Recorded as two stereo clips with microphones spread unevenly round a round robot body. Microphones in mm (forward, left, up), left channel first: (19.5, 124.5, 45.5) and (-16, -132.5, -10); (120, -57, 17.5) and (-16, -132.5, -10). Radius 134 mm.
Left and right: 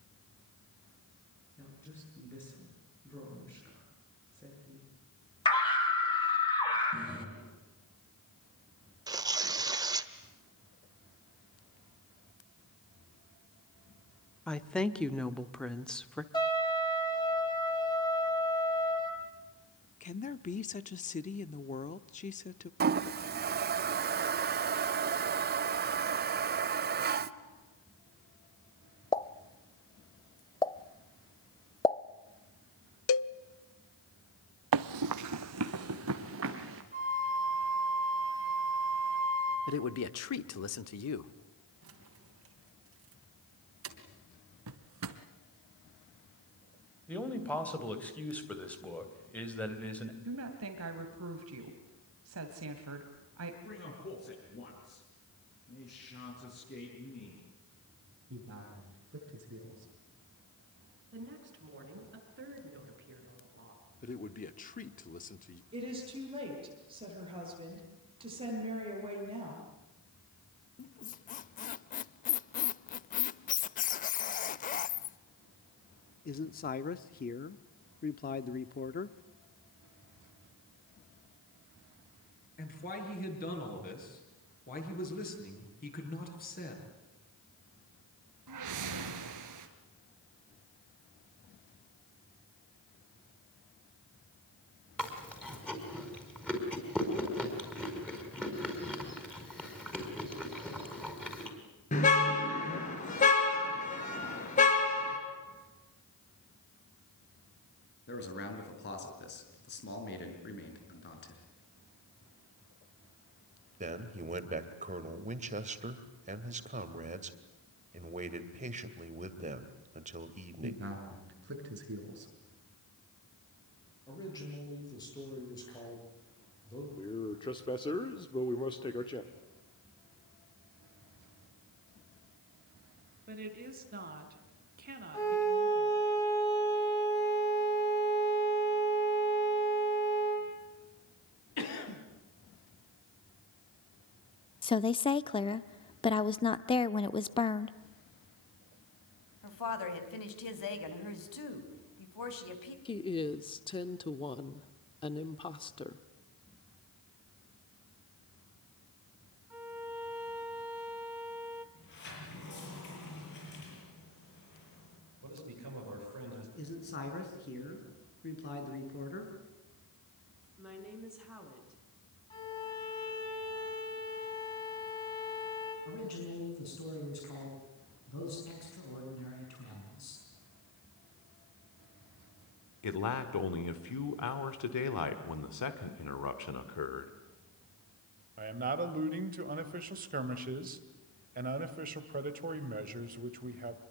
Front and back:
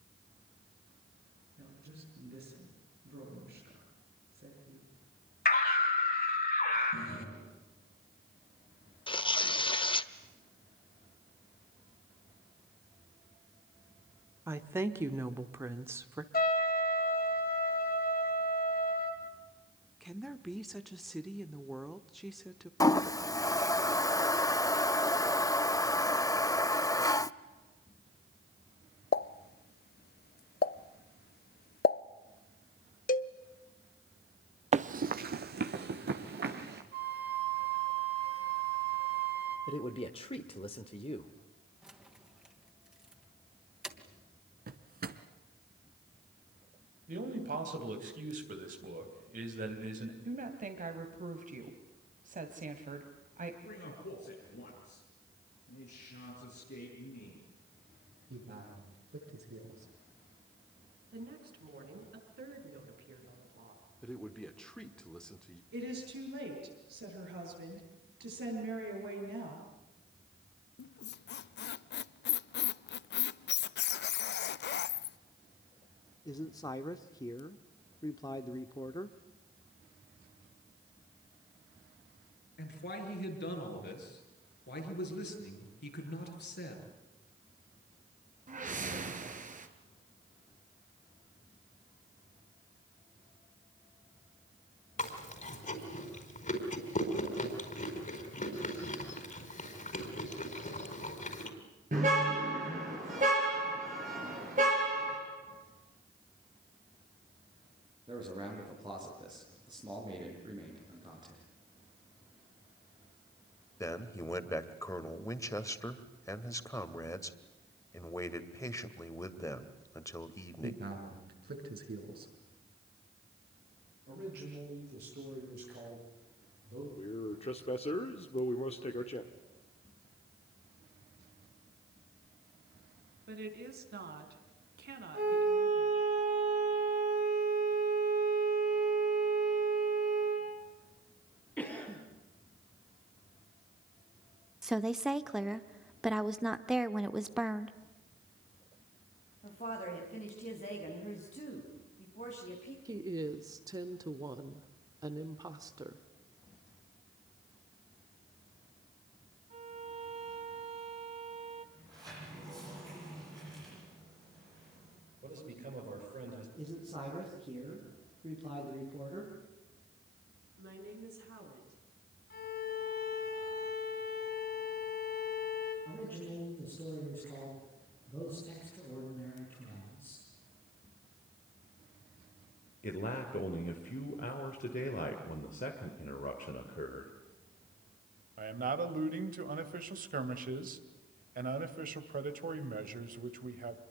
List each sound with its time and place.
1.6 s a woman speaking: 165° left, 9.5 m
5.5 s a scream: 5° left, 4.5 m
9.1 s tearing paper: 30° right, 1.0 m
14.5 s a woman speaking: 170° right, 1.2 m
16.3 s a trumpet: 10° left, 4 m
20.0 s a woman speaking: 140° left, 0.8 m
22.8 s a toilet flushing: 45° right, 0.6 m
29.1 s a pop: 5° left, 0.6 m
33.1 s a cowbell: 55° left, 0.7 m
34.7 s running footsteps: 100° right, 0.8 m; by 36.8 s 145° right, 3 m
36.9 s a flute: 160° right, 9.5 m
39.7 s a man speaking: 90° left, 1.1 m
41.8 s keys jangling: 65° right, 3 m
44.7 s a drawer: 125° right, 1.5 m
47.1 s a man speaking: 170° left, 3.5 m
50.2 s a woman speaking: 125° right, 2.5 m
53.6 s a man speaking: 30° left, 7 m
58.3 s a man speaking: 145° right, 9.5 m
61.1 s a woman speaking: 145° right, 6.5 m
64.0 s a man speaking: 130° left, 1.3 m
65.7 s a woman speaking: 165° right, 9.5 m
70.8 s a squeak: 20° left, 0.5 m
76.2 s a man speaking: 85° left, 0.8 m
82.6 s a man speaking: 25° left, 6.5 m
88.5 s a whoosh: 115° right, 2.5 m
95.0 s chewing: 5° right, 5 m
101.9 s a car horn: 145° left, 4 m
108.1 s a man speaking: 135° left, 5 m
113.8 s a man speaking: 45° right, 2.5 m
120.6 s a man speaking: 145° right, 6.5 m
124.1 s a man speaking: 160° left, 8.5 m
127.0 s a man speaking: 5° left, 1.5 m
133.3 s a woman speaking: 150° right, 3.5 m
135.1 s a violin: 160° left, 4.5 m
141.6 s a cough: 115° left, 4 m
144.6 s a woman speaking: 155° left, 0.7 m
149.4 s a woman speaking: 95° left, 3.5 m
152.8 s a woman speaking: 160° left, 1.0 m
159.5 s a violin: 170° right, 1.5 m
161.8 s a sliding door: 135° left, 8.5 m
165.2 s a man speaking: 125° right, 8.5 m
166.6 s a man speaking: 140° left, 5.5 m
170.6 s a woman speaking: 175° left, 5.5 m
172.3 s a violin: 10° left, 7.5 m
175.8 s a man speaking: 115° left, 7 m
182.8 s a man speaking: 80° left, 1.7 m
188.4 s a man speaking: 145° right, 2 m